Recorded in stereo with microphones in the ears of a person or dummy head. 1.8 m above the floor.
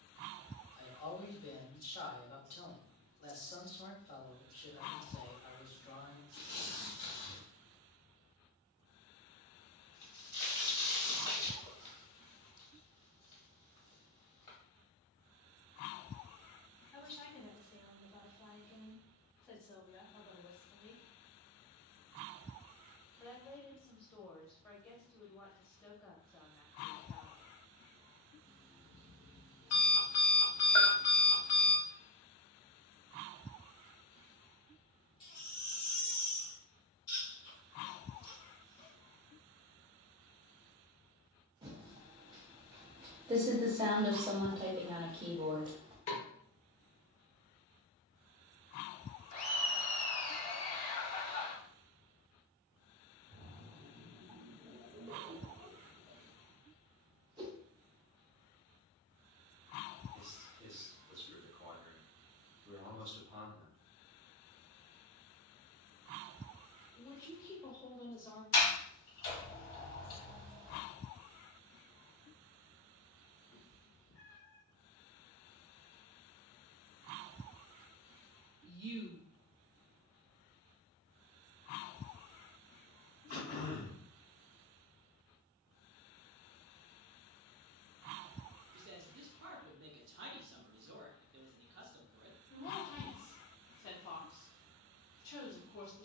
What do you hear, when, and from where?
0.8 s a man speaking: 45° left (ahead or behind), 1.3 m
6.3 s tearing paper: 25° left (ahead or behind), 1.6 m
10.0 s a crack: 40° left (ahead or behind), 1.5 m
16.9 s a woman speaking: 5° left (ahead or behind), 1.3 m
23.2 s a woman speaking: 20° left (ahead or behind), 0.6 m
28.4 s an alarm clock: 50° left (ahead or behind), 1.3 m
30.8 s a bell: 25° left (ahead or behind), 0.5 m
35.2 s a baby crying: 30° left (ahead or behind), 1.3 m
41.6 s typing on a keyboard: 25° right (ahead or behind), 0.6 m
46.1 s a snare drum: 40° left (ahead or behind), 0.6 m
49.3 s laughter: 35° left (ahead or behind), 0.7 m
53.3 s a splash: 25° right (ahead or behind), 1.0 m
57.4 s a whoosh: 25° right (ahead or behind), 0.6 m
60.1 s a man speaking: 30° right (ahead or behind), 1.5 m
66.9 s a woman speaking: 20° left (ahead or behind), 0.9 m
68.5 s a sliding door: 50° left (ahead or behind), 1.4 m
73.5 s a cat meowing: 40° left (ahead or behind), 1.3 m
78.6 s a woman speaking: 45° right (ahead or behind), 0.6 m
83.3 s throat clearing: 45° left (ahead or behind), 1.4 m
88.7 s a man speaking: 65° right (ahead or behind), 0.5 m
92.5 s a woman speaking: 45° left (ahead or behind), 1.1 m